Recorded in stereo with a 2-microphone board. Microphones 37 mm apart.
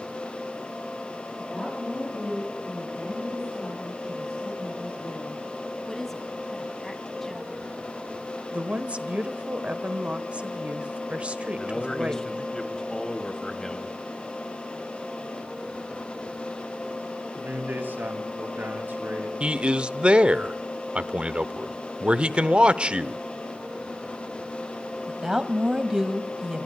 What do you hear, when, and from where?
1.4 s a woman speaking: 20° left (ahead or behind), 8.5 m
5.9 s a woman speaking: 10° left (ahead or behind), 2.5 m
8.5 s a woman speaking: 35° right (ahead or behind), 1.1 m
11.6 s a man speaking: 15° left (ahead or behind), 2 m
17.4 s a man speaking: 75° right (ahead or behind), 2.5 m
19.4 s a man speaking: 30° right (ahead or behind), 0.7 m
25.1 s a woman speaking: 20° right (ahead or behind), 1.7 m